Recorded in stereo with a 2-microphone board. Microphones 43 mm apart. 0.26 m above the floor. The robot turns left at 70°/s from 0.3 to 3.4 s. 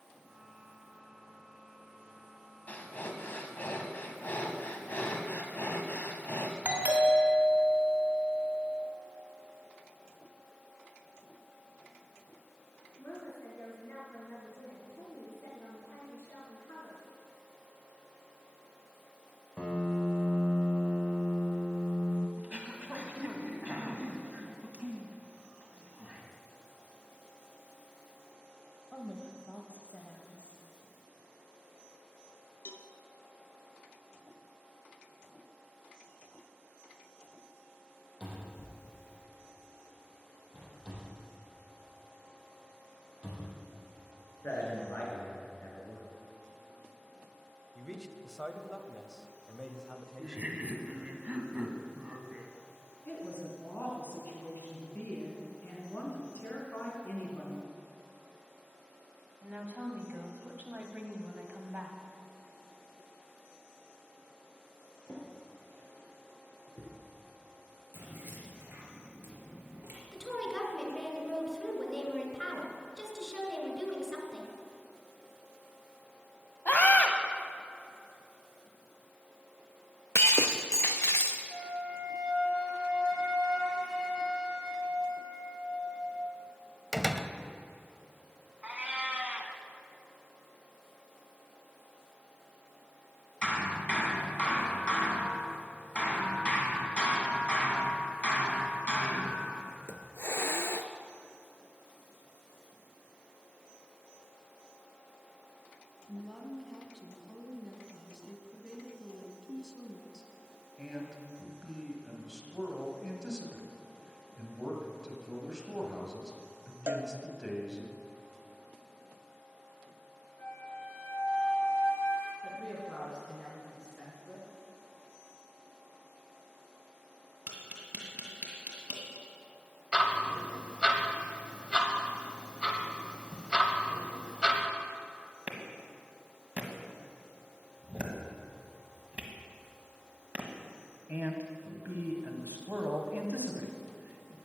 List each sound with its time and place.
2.7 s breathing: 130° left, 1.3 m; by 6.5 s 80° left, 1.3 m
6.7 s a doorbell: 45° right (ahead or behind), 2.5 m
13.0 s a woman speaking: 65° left (ahead or behind), 4.5 m
19.6 s a piano: 25° left (ahead or behind), 1.2 m
22.4 s throat clearing: 30° right (ahead or behind), 1.6 m
28.9 s a woman speaking: 30° left (ahead or behind), 1.0 m
32.6 s a cowbell: 65° left (ahead or behind), 0.7 m
38.2 s a cupboard door: 25° right (ahead or behind), 4 m
44.4 s a man speaking: 65° left (ahead or behind), 4 m
47.8 s a man speaking: centre (ahead or behind), 0.9 m
50.2 s laughter: 35° right (ahead or behind), 1.6 m
53.0 s a woman speaking: 50° left (ahead or behind), 3 m
59.4 s a woman speaking: 40° right (ahead or behind), 1.5 m
65.1 s a drawer: 80° left, 3 m
67.9 s keys jangling: 55° right (ahead or behind), 2.5 m
70.1 s a woman speaking: 15° left (ahead or behind), 2.5 m
76.7 s a scream: 45° left (ahead or behind), 1.3 m
80.2 s breaking glass: 75° left (ahead or behind), 1.1 m
81.5 s a flute: 10° left (ahead or behind), 4 m
86.9 s a door slam: 5° left (ahead or behind), 0.7 m
88.6 s a cat meowing: 30° right (ahead or behind), 1.2 m
93.4 s hammering: 35° left (ahead or behind), 2 m
99.9 s a hiss: 60° left (ahead or behind), 0.7 m
106.1 s a woman speaking: 5° right (ahead or behind), 1.9 m
110.8 s a man speaking: 10° left (ahead or behind), 1.6 m
116.9 s a cowbell: 80° right, 0.5 m
120.4 s a flute: 70° left (ahead or behind), 2.5 m
122.4 s a woman speaking: 15° left (ahead or behind), 2.5 m
127.5 s tapping: 40° right (ahead or behind), 2 m
129.9 s ticking: 20° right (ahead or behind), 1.4 m
135.5 s a clap: 30° right (ahead or behind), 1.4 m
141.1 s a man speaking: 45° right (ahead or behind), 1.6 m